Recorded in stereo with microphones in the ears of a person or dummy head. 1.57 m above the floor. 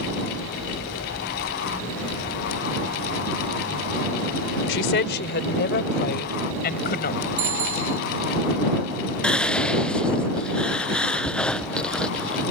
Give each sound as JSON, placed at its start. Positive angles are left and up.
{"t": 4.7, "sound": "a woman speaking", "side_deg": 70}
{"t": 7.4, "sound": "a bicycle bell", "side_deg": -80}
{"t": 9.2, "sound": "whispering", "side_deg": 5}